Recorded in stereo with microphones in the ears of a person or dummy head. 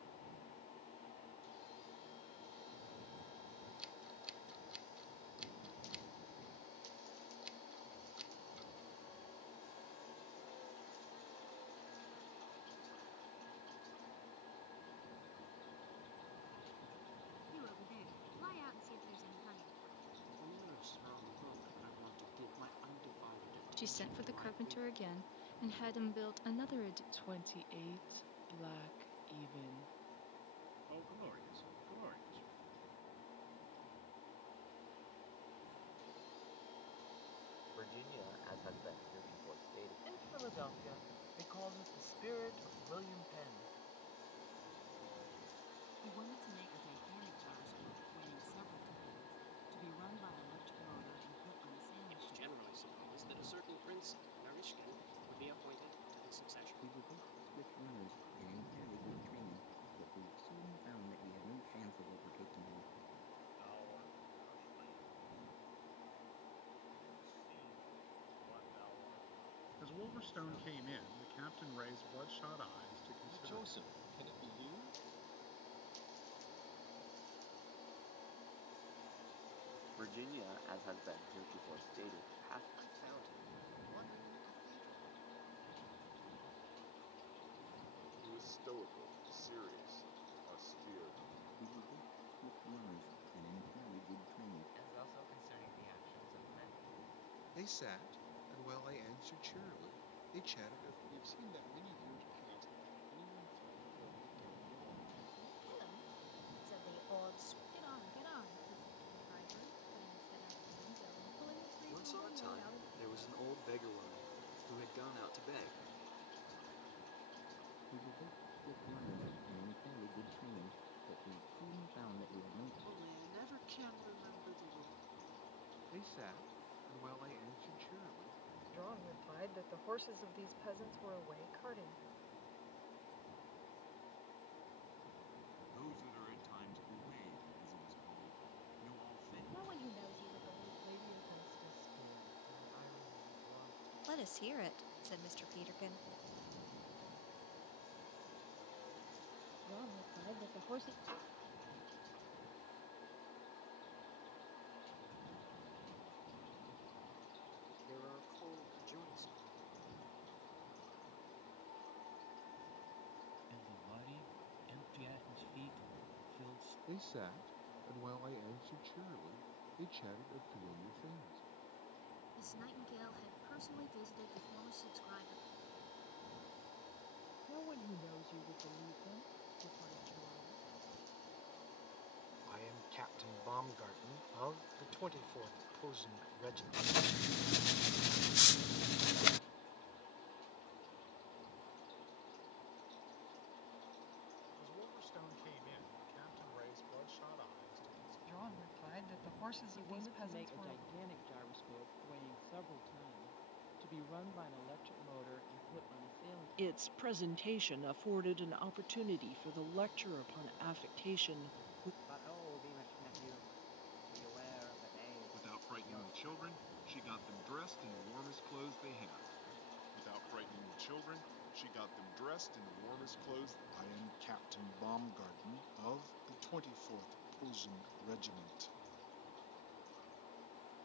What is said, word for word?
You over there, fly out and see if there's any honey. The nurse wrote a book that I want to give my undivided attention. She sent for the carpenter again and had him build another twenty-eight black even. Oh, glorious, glorious. Virginia, as has been heretofore stated. In Philadelphia, they called it the Spirit of William Penn. He wanted to make a gigantic gyroscope weighing several tons, to be run by an electric motor and put on a sailing ship. It was generally supposed that a certain Prince Narishkin would be appointed to the succession. We were both swift runners and in very good training, but we soon found that we had no chance of overtaking him. Our first lady. See what thou art about. As Wolverstone came in, the captain raised bloodshot eyes to consider. Joseph, can it be you? Virginia, as has been heretofore stated, hath a fountain, wandering in the cathedral. He was stoical, serious, austere. We were both swift runners and in fairly good training. As also concerning the actions of men. They sat, and while I answered cheerily, they chatted of... We have seen that many years passed without anyone finding or getting warm. Hello, said the old sweet. Get on, get on, hissed the driver, putting his head out the window and pulling his reasonable Once on a time, there was an old beggar woman who had gone out to beg. We were both swift runners and in fairly good training, but we soon found that we had no... Only I never can remember the woman. They sat, and while I answered cheerily... John replied that the horses of these peasants were away carting. Those that are at times away, as it is called, know all things. No one who knows you would believe it. Lady Augusta stared, and the irony was lost. Let us hear it, said Mister Peterkin. John replied that the horses... There are cold joints. Everybody, empty at his feet, filled... They sat, and while I answered cheerily, they chatted of familiar things. Miss Nightingale had personally visited the former subscriber. No one who knows you would believe them, replied Charles. I am Captain Baumgarten of the twenty-fourth Posen Regiment. As Wolverstone came in, the captain raised bloodshot eyes to consider. John replied that the horses of these peasants were... He wanted to make a gigantic gyroscope weighing several tons, to be run by an electric motor and put on a sailing ship. Its presentation afforded an opportunity for the lecture upon affectation. But oh, Beamish nephew, beware of the day. Without frightening the children, she got them dressed in the warmest clothes they had. Without frightening the children, she got them dressed in the warmest clothes. I am Captain Baumgarten of the twenty-fourth Posen Regiment.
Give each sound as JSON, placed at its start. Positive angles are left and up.
{"t": 3.8, "sound": "scissors", "side_deg": -5}
{"t": 17.5, "sound": "a woman speaking", "side_deg": 55}
{"t": 20.4, "sound": "a woman speaking", "side_deg": -80}
{"t": 23.8, "sound": "a woman speaking", "side_deg": 50}
{"t": 27.1, "sound": "a woman speaking", "side_deg": 10}
{"t": 30.9, "sound": "a man speaking", "side_deg": -65}
{"t": 37.8, "sound": "a man speaking", "side_deg": 20}
{"t": 40.0, "sound": "a woman speaking", "side_deg": 15}
{"t": 46.0, "sound": "a woman speaking", "side_deg": 35}
{"t": 52.1, "sound": "a man speaking", "side_deg": -75}
{"t": 56.8, "sound": "a man speaking", "side_deg": 60}
{"t": 63.6, "sound": "a man speaking", "side_deg": 50}
{"t": 69.8, "sound": "a man speaking", "side_deg": 5}
{"t": 73.3, "sound": "a man speaking", "side_deg": -25}
{"t": 80.0, "sound": "a man speaking", "side_deg": -15}
{"t": 82.8, "sound": "a man speaking", "side_deg": -80}
{"t": 88.2, "sound": "a man speaking", "side_deg": -15}
{"t": 91.6, "sound": "a man speaking", "side_deg": 65}
{"t": 94.8, "sound": "a man speaking", "side_deg": 65}
{"t": 97.5, "sound": "a man speaking", "side_deg": 55}
{"t": 101.1, "sound": "a man speaking", "side_deg": -40}
{"t": 105.4, "sound": "a woman speaking", "side_deg": 75}
{"t": 107.7, "sound": "a woman speaking", "side_deg": 85}
{"t": 111.9, "sound": "a man speaking", "side_deg": 85}
{"t": 117.9, "sound": "a man speaking", "side_deg": 55}
{"t": 122.8, "sound": "a woman speaking", "side_deg": -85}
{"t": 125.9, "sound": "a man speaking", "side_deg": -5}
{"t": 128.7, "sound": "a woman speaking", "side_deg": -10}
{"t": 135.7, "sound": "a man speaking", "side_deg": 60}
{"t": 139.5, "sound": "a woman speaking", "side_deg": 15}
{"t": 140.8, "sound": "a woman speaking", "side_deg": -75}
{"t": 144.1, "sound": "a woman speaking", "side_deg": 65}
{"t": 149.7, "sound": "a woman speaking", "side_deg": -20}
{"t": 151.0, "sound": "a microwave", "side_deg": -10}
{"t": 157.8, "sound": "a man speaking", "side_deg": 20}
{"t": 161.7, "sound": "a flute", "side_deg": 75}
{"t": 163.5, "sound": "a man speaking", "side_deg": -35}
{"t": 166.9, "sound": "a man speaking", "side_deg": -25}
{"t": 172.4, "sound": "a woman speaking", "side_deg": 75}
{"t": 174.4, "sound": "a bird", "side_deg": 85}
{"t": 177.5, "sound": "a woman speaking", "side_deg": 30}
{"t": 182.5, "sound": "a man speaking", "side_deg": -5}
{"t": 186.7, "sound": "writing", "side_deg": 55}
{"t": 194.6, "sound": "a man speaking", "side_deg": 70}
{"t": 198.3, "sound": "a woman speaking", "side_deg": 5}
{"t": 199.8, "sound": "a woman speaking", "side_deg": 10}
{"t": 206.6, "sound": "a woman speaking", "side_deg": -35}
{"t": 212.0, "sound": "a man speaking", "side_deg": 15}
{"t": 215.3, "sound": "a man speaking", "side_deg": -5}
{"t": 219.9, "sound": "a man speaking", "side_deg": 75}
{"t": 223.7, "sound": "a man speaking", "side_deg": 75}